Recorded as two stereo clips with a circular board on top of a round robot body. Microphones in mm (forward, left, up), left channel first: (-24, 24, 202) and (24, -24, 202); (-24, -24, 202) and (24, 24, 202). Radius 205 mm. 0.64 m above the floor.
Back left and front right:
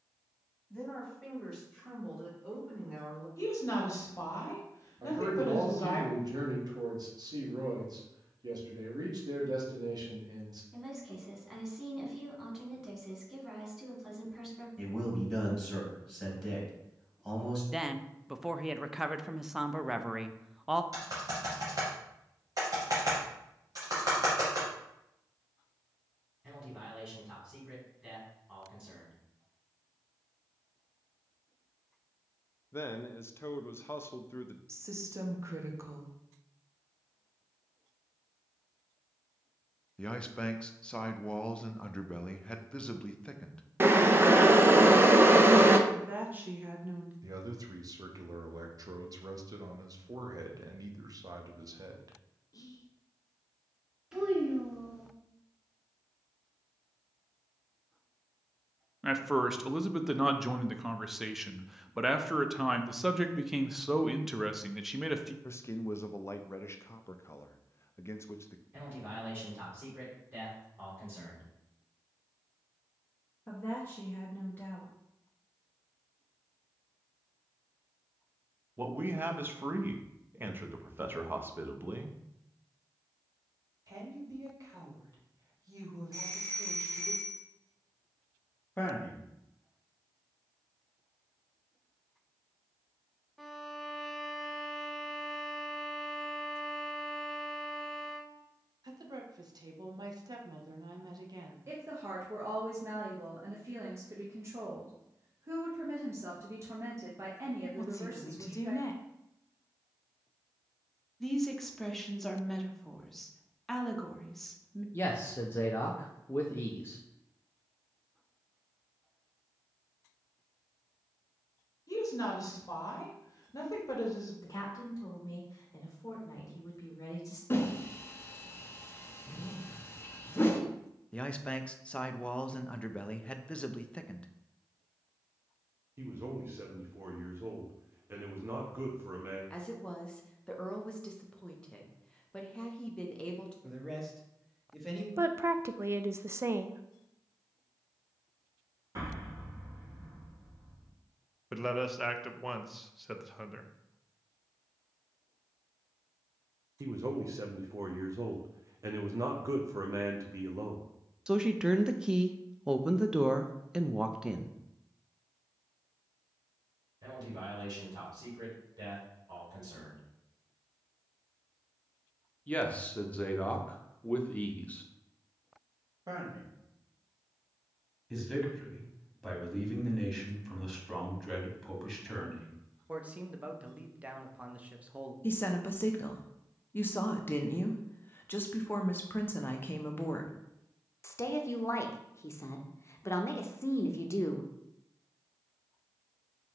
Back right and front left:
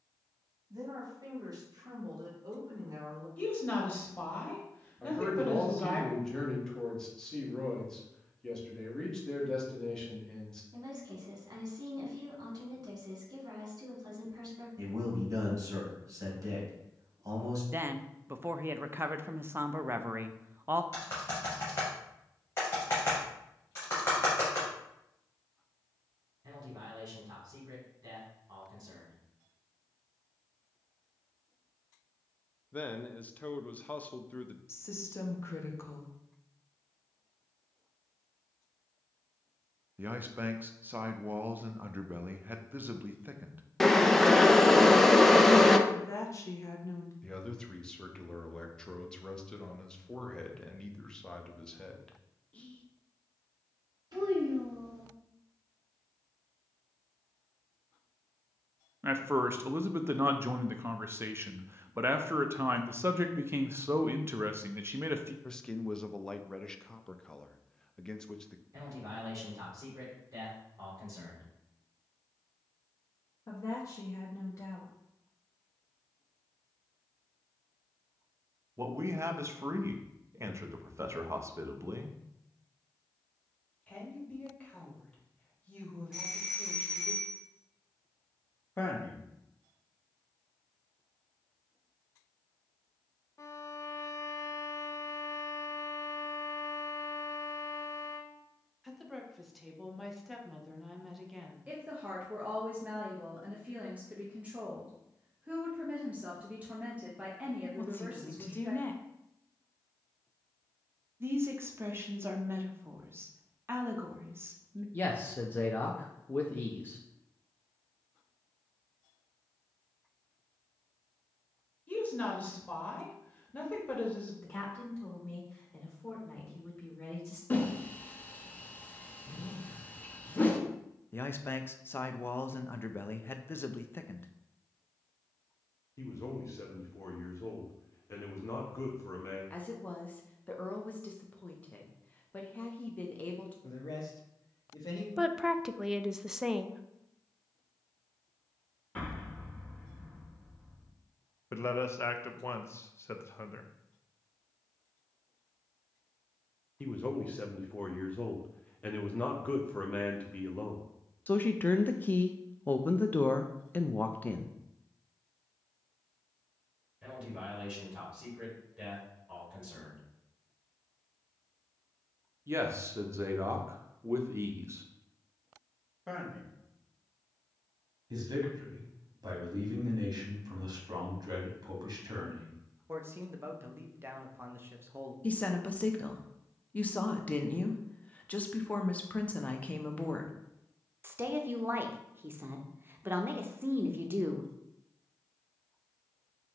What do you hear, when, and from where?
0.7 s a woman speaking: 55° left, 1.3 m; by 3.3 s 15° left, 2 m
3.4 s a woman speaking: 170° left, 1.6 m
5.0 s a man speaking: 55° right, 1.3 m
10.7 s a woman speaking: 35° left, 2 m
14.8 s a man speaking: 35° left, 1.9 m
17.7 s a woman speaking: 35° left, 0.6 m
20.9 s typing on a keyboard: 85° right, 0.6 m
26.4 s a man speaking: 25° left, 2.5 m
32.7 s a man speaking: 165° left, 0.6 m
34.7 s a woman speaking: 90° right, 0.9 m
40.0 s a man speaking: 70° left, 0.6 m
43.8 s boiling: 55° right, 0.7 m
45.9 s a woman speaking: 105° right, 1.0 m
47.2 s a man speaking: 60° right, 0.8 m
52.5 s whispering: 155° left, 0.8 m
54.1 s a child speaking: 35° left, 2 m
59.0 s a man speaking: 35° left, 0.7 m
65.4 s a man speaking: 150° left, 0.6 m
68.7 s a man speaking: 10° left, 2.5 m
73.5 s a woman speaking: 170° right, 1.0 m
78.8 s a man speaking: 5° left, 0.7 m
83.9 s a woman speaking: 70° right, 1.7 m
86.1 s a doorbell: 35° right, 2 m
88.8 s a man speaking: 175° right, 0.9 m
93.4 s a violin: 140° right, 0.6 m
98.8 s a woman speaking: 45° right, 1.0 m
101.7 s a woman speaking: 20° right, 1.1 m
107.8 s a woman speaking: 170° left, 0.8 m
111.2 s a woman speaking: 50° left, 1.0 m
114.9 s a man speaking: 175° left, 0.7 m
121.9 s a woman speaking: 160° left, 1.2 m
124.4 s a woman speaking: 175° left, 1.4 m
127.5 s a whoosh: 175° left, 0.8 m
131.1 s a man speaking: 165° right, 0.6 m
136.0 s a man speaking: 100° right, 0.9 m
139.5 s a woman speaking: 170° right, 0.9 m
143.6 s a man speaking: 140° right, 1.2 m
145.2 s a woman speaking: 35° right, 0.5 m
148.9 s an explosion: 70° right, 1.8 m
151.5 s a man speaking: 135° right, 0.6 m
156.8 s a man speaking: 70° right, 0.6 m
161.3 s a woman speaking: 115° right, 0.5 m
167.0 s a man speaking: 25° right, 2.5 m
172.5 s a man speaking: 70° left, 0.8 m
176.1 s a man speaking: 45° right, 1.5 m
178.1 s a man speaking: 40° left, 1.5 m
182.9 s a man speaking: 10° left, 0.9 m
185.2 s a woman speaking: 170° left, 0.8 m
191.0 s a woman speaking: 95° left, 0.8 m